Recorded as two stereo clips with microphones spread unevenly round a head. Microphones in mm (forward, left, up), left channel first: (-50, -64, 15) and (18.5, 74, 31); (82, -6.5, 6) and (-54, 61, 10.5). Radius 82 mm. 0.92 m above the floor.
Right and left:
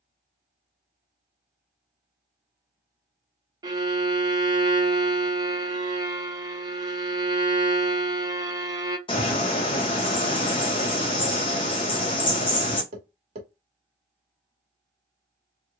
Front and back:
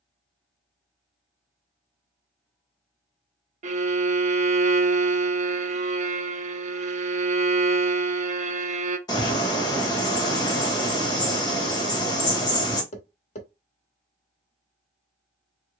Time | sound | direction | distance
3.6 | a violin | 125° left | 0.7 m
9.1 | a bird | 80° right | 1.2 m
12.9 | tapping | 15° left | 1.3 m